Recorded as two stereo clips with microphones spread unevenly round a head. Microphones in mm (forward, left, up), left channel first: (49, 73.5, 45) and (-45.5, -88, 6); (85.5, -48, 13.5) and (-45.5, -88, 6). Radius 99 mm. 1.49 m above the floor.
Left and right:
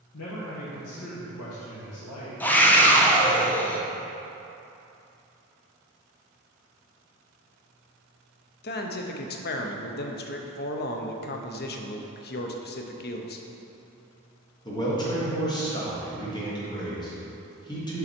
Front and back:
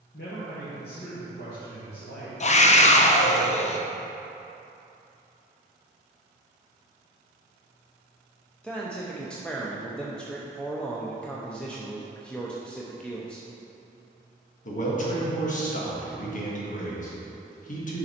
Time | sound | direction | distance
0.1 | a man speaking | 60° left | 1.4 m
2.4 | a scream | 20° right | 1.0 m
8.6 | a man speaking | 100° left | 0.7 m
14.7 | a man speaking | 5° right | 1.8 m